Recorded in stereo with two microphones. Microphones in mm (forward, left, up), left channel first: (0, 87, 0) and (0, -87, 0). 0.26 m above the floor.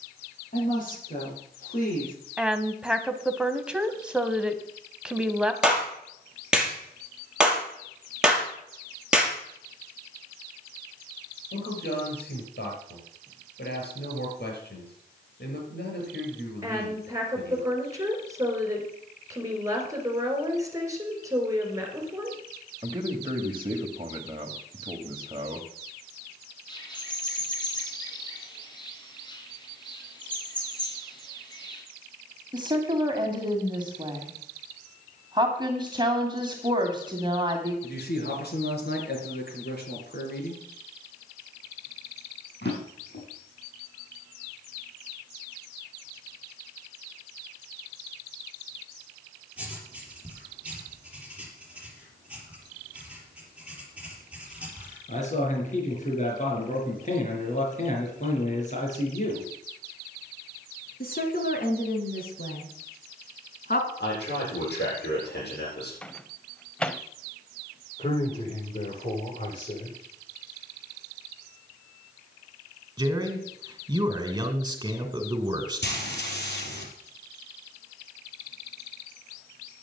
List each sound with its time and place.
0.5 s a woman speaking: 55° left (ahead or behind), 7.5 m
2.4 s a woman speaking: 5° right (ahead or behind), 1.4 m
5.6 s a clap: 5° right (ahead or behind), 4.5 m
11.5 s a man speaking: 75° left (ahead or behind), 6.5 m
16.6 s a woman speaking: 20° right (ahead or behind), 4 m
22.8 s a man speaking: 30° right (ahead or behind), 1.6 m
26.7 s a bird: 25° left (ahead or behind), 3 m
32.5 s a woman speaking: 25° right (ahead or behind), 2 m
37.8 s a man speaking: 70° left (ahead or behind), 4 m
42.6 s a drawer: 85° left, 6.5 m
49.6 s writing: 5° right (ahead or behind), 5 m
55.1 s a man speaking: 45° left (ahead or behind), 4.5 m
61.0 s a woman speaking: 60° left (ahead or behind), 3 m
64.0 s a man speaking: 80° left, 8.5 m
66.0 s a microwave: 5° left (ahead or behind), 0.7 m
68.0 s a man speaking: 35° left (ahead or behind), 9.5 m
73.0 s a man speaking: 25° right (ahead or behind), 2.5 m
75.8 s frying: 80° left, 4 m